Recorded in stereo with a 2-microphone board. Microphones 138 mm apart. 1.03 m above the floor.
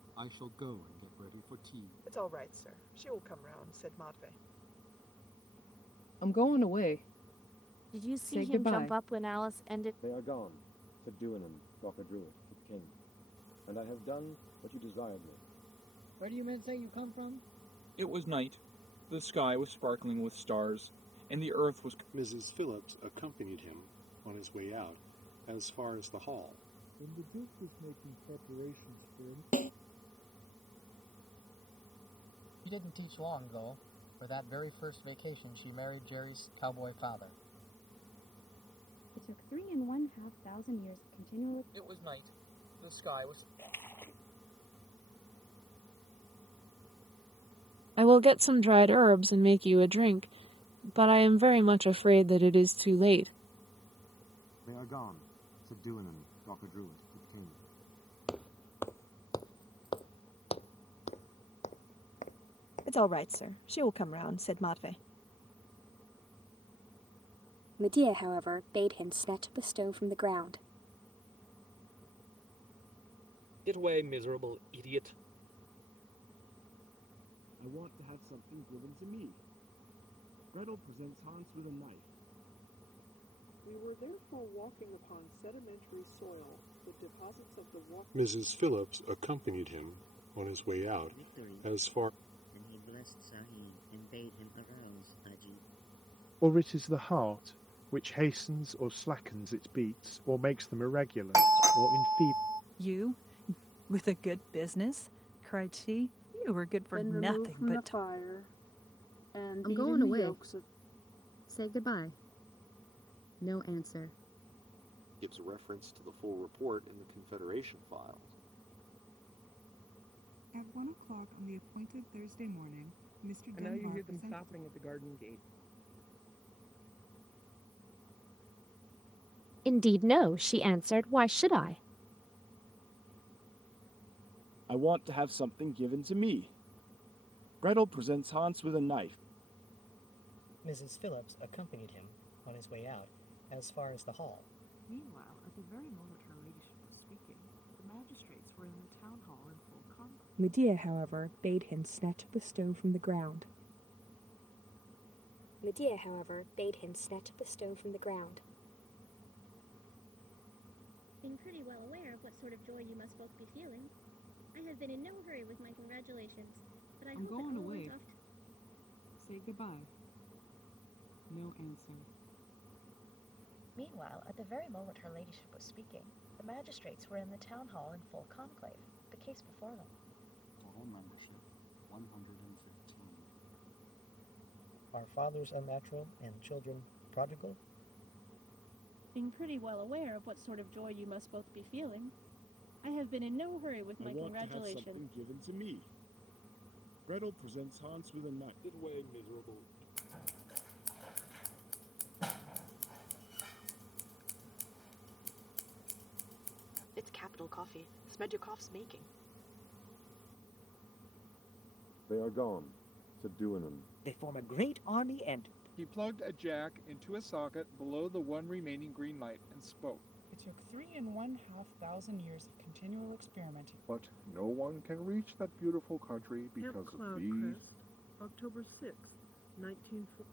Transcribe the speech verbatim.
I shall go and get ready for tea. It's all right, sir. She will come round, said Matvey. I'm going away. Did you see Say him goodbye. jump up when Alice ended? They are gone, said Duanan, Walker Druid, to the king. And I have done what you desired me. Where do you men say you come from? It was night. The sky was sparkling with stars, and the earth was... Missus Phillips accompanied him on his way out as far as the hall. When the Duke was making preparations for it... She didn't teach long, though. For that very first vacation, she married Jerry's cowboy father. It took three and one half thousand years of continual... It was night. The sky was... I will get some dried herbs and make you a drink, but I am very much afraid that it is too late. They are gone, said Duanan, Doctor Druid, to the king. It's all right, sir. She will come round, said Matvey. Medea, however, bade him snatch up a stone from the ground. Get away, miserable idiot. I want to have something given to me. Gretel presents Hans with a knife. We were therefore walking upon sedimentary soil, the deposits of the water... Missus Phillips accompanied him on his way out as far... And he blessed Sahib and bade him arouse, Ajit. Or it is the heart, which hastens or slackens its beats, or makes them irregular, or enfeeble. You? With a good business? Cried she. You were good for then nothing from but... The fire, and I'm going away. Of... Say goodbye. No answer. Gives a reference to the full report in the Confederation files. At one o'clock on the appointed Thursday morning, Mister And Dunbar now you hear them stopping at the garden gate. Indeed, no, she answered. Why should I? I want to have something given to me. Gretel presents Hans with a knife. Missus Phillips accompanied him on his way out as far as the hall. Meanwhile, at the very moment her ladyship was speaking, the magistrates were in the town hall in full conference. Medea, however, bade him snatch up a stone from the ground. Medea, however, bade him snatch up a stone from the ground. Being pretty well aware of what sort of joy you must both be feeling, I have been in no hurry with my congratulations, but I I'm hope going away. Oft... Say goodbye. No answer. Meanwhile, at the very moment her ladyship was speaking, the magistrates were in the town hall in full conclave, the case before them. Total membership, one hundred fifteen. Are fathers unnatural and children prodigal? Being pretty well aware of what sort of joy you must both be feeling, I have been in no hurry with I my want congratulations. To have something given to me. Gretel presents Hans with a knife. Get away, miserable. It's capital coffee. Smedyakov's making. They are gone, said Duanan. They form a great army and... He plugged a jack into a socket below the one remaining green light and spoke. It took three and one half thousand years of continual experimenting. But no one can reach that beautiful country because Camp of Cloud these... Crest, October sixth, nineteen forty.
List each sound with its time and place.
0.2 s a man speaking: 35° right (ahead or behind)
2.1 s a woman speaking: 10° left (ahead or behind)
6.2 s a woman speaking: 75° left (ahead or behind)
7.9 s a woman speaking: 5° right (ahead or behind)
10.0 s a man speaking: 55° left (ahead or behind)
16.2 s a man speaking: 70° right (ahead or behind)
18.0 s a man speaking: 55° right (ahead or behind)
22.1 s a man speaking: 65° right (ahead or behind)
27.0 s a man speaking: 80° right
29.5 s a snare drum: 80° left
32.6 s a man speaking: 35° left (ahead or behind)
39.2 s a woman speaking: 70° left (ahead or behind)
41.7 s a man speaking: 35° right (ahead or behind)
43.6 s a splash: 15° left (ahead or behind)
48.0 s a woman speaking: 45° right (ahead or behind)
54.7 s a man speaking: 30° left (ahead or behind)
58.3 s footsteps: 5° left (ahead or behind); by 63.5 s 70° left (ahead or behind)
62.9 s a woman speaking: 50° left (ahead or behind)
67.8 s a woman speaking: 35° right (ahead or behind)
73.7 s a man speaking: 85° right
77.6 s a man speaking: 55° right (ahead or behind)
83.7 s a woman speaking: 70° left (ahead or behind)
88.1 s a man speaking: 65° right (ahead or behind)
91.1 s a man speaking: 80° left
96.4 s a man speaking: 5° right (ahead or behind)
101.3 s a doorbell: 25° right (ahead or behind)
102.8 s a woman speaking: centre (ahead or behind)
106.9 s a woman speaking: 30° left (ahead or behind)
109.6 s a woman speaking: 30° left (ahead or behind)
115.2 s a man speaking: 50° right (ahead or behind)
120.5 s a woman speaking: 85° right
123.5 s a woman speaking: 5° left (ahead or behind)
129.7 s a woman speaking: 5° right (ahead or behind)
134.7 s a man speaking: 40° right (ahead or behind)
140.6 s a man speaking: 65° left (ahead or behind)
144.9 s a woman speaking: 15° left (ahead or behind)
150.4 s a woman speaking: 65° right (ahead or behind)
155.6 s a woman speaking: 60° left (ahead or behind)
161.2 s a woman speaking: 75° right (ahead or behind)
167.2 s a woman speaking: 50° left (ahead or behind)
173.8 s a woman speaking: 5° left (ahead or behind)
180.6 s a man speaking: 40° left (ahead or behind)
184.9 s a man speaking: 75° left (ahead or behind)
189.2 s a woman speaking: 65° right (ahead or behind)
194.0 s a man speaking: 60° right (ahead or behind)
198.6 s a man speaking: 65° left (ahead or behind)
200.0 s scissors: centre (ahead or behind)
207.0 s a woman speaking: 5° right (ahead or behind)
212.1 s a man speaking: 35° left (ahead or behind)
214.1 s a man speaking: 55° left (ahead or behind)
215.8 s a woman speaking: 5° right (ahead or behind)
220.3 s a woman speaking: 60° right (ahead or behind)
223.9 s a man speaking: 15° right (ahead or behind)
226.6 s a woman speaking: 15° left (ahead or behind)